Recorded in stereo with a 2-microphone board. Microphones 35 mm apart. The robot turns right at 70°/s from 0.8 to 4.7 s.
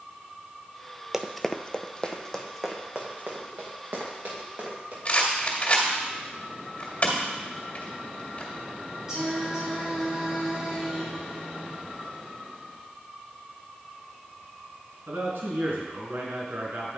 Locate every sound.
1.1 s running footsteps: 10° right (ahead or behind), 0.6 m; by 5.0 s 40° right (ahead or behind), 4 m
5.0 s a rattle: 40° left (ahead or behind), 1.8 m
9.1 s singing: 20° right (ahead or behind), 3 m
15.1 s a man speaking: 75° right (ahead or behind), 3.5 m